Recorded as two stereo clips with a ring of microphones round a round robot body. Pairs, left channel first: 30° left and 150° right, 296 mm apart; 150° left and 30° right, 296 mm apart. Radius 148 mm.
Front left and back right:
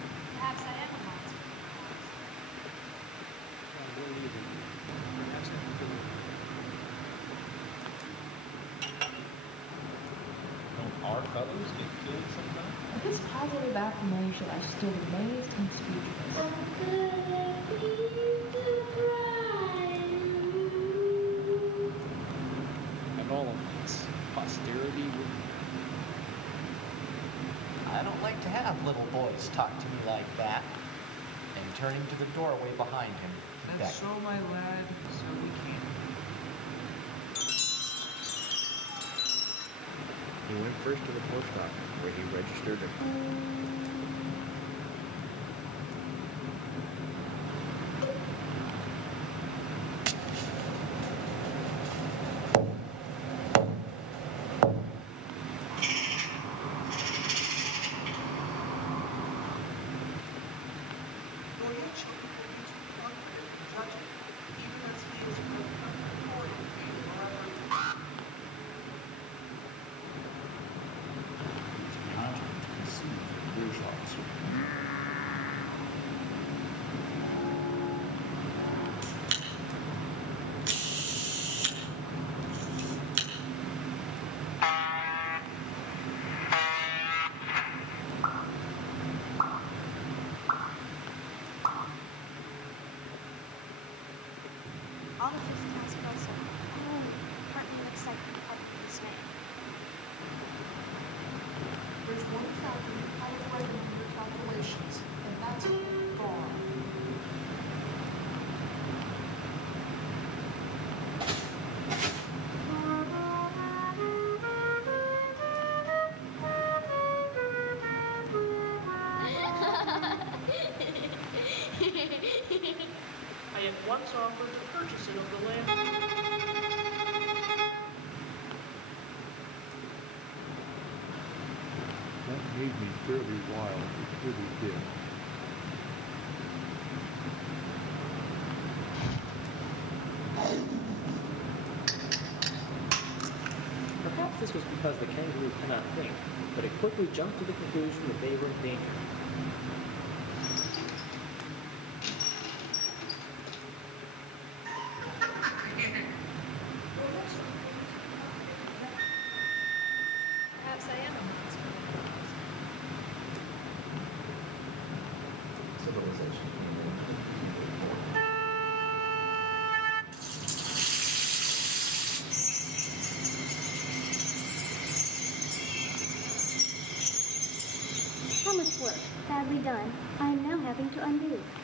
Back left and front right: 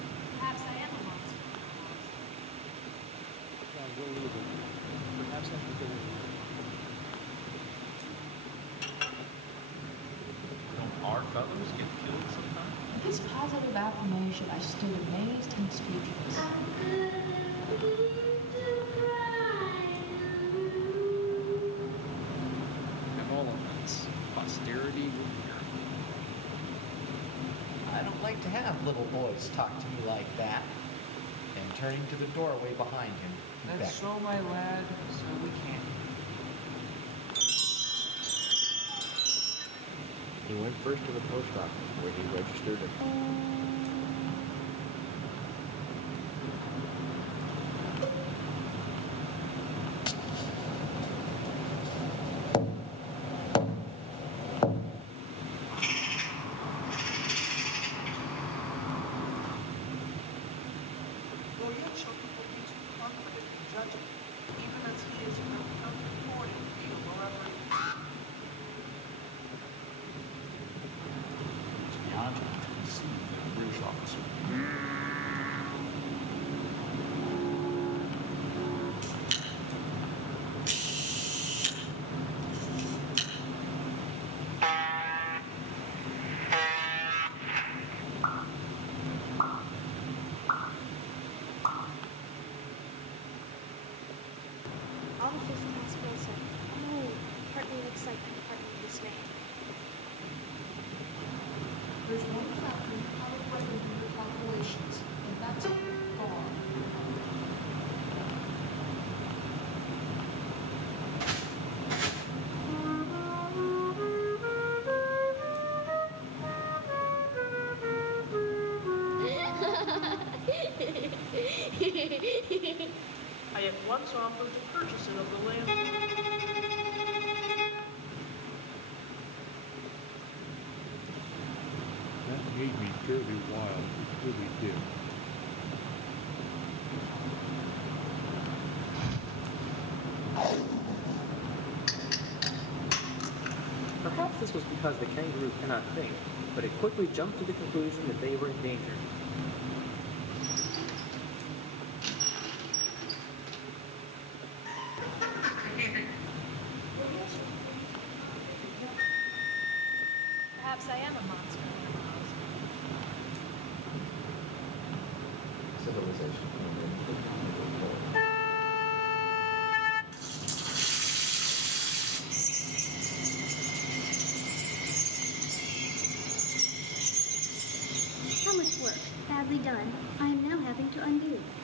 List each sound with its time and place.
0.3 s a woman speaking: 170° right, 5 m
3.7 s a man speaking: 30° left, 1.1 m
8.8 s a clink: 165° right, 2 m
10.8 s a man speaking: 45° right, 2.5 m
12.9 s a woman speaking: 55° right, 3.5 m
16.3 s singing: 80° right, 2.5 m
23.2 s a man speaking: 155° left, 0.8 m
27.9 s a man speaking: 145° right, 2.5 m
33.7 s a woman speaking: 10° right, 3 m
37.4 s a chime: 5° right, 3.5 m
40.5 s a man speaking: 100° right, 1.1 m
43.0 s a piano: 25° right, 4 m
48.0 s a cowbell: 10° right, 3.5 m
50.1 s tapping: 135° right, 1.1 m
55.7 s a bird: 125° right, 4.5 m
61.6 s a woman speaking: straight ahead, 3.5 m
67.7 s an alarm: 155° right, 1.9 m
71.8 s a man speaking: 35° right, 3.5 m
74.3 s singing: 25° left, 2.5 m
79.0 s a camera shutter: 95° right, 5 m
84.6 s a buzzer: 35° left, 1.2 m
88.2 s a pop: 90° right, 5 m
95.2 s a woman speaking: 30° left, 1.3 m
102.1 s a woman speaking: 135° right, 5 m
105.6 s a piano: 115° right, 5.5 m
111.2 s footsteps: 75° right, 4.5 m; by 112.2 s 85° right, 5 m
112.7 s a flute: 110° right, 1.1 m
119.2 s laughter: 35° left, 2.0 m
123.5 s a woman speaking: straight behind, 2.5 m
125.7 s a violin: 140° right, 2.0 m
132.2 s a man speaking: 145° left, 0.9 m
138.9 s a thud: 5° left, 0.7 m
140.4 s tape being pulled: 155° left, 1.3 m
141.9 s a pop: 150° right, 3 m
144.0 s a man speaking: 75° left, 1.5 m
150.3 s dishes clattering: 5° left, 1.0 m
154.7 s laughter: 140° right, 8 m
156.9 s a woman speaking: 170° right, 7 m
159.0 s a flute: 175° left, 3 m
160.6 s a woman speaking: 30° right, 2 m
165.8 s a man speaking: 150° right, 2.5 m
168.1 s a flute: 160° left, 0.6 m
170.1 s a running tap: 90° right, 4 m
172.3 s a drill: 55° right, 9 m
178.4 s a woman speaking: 110° left, 1.6 m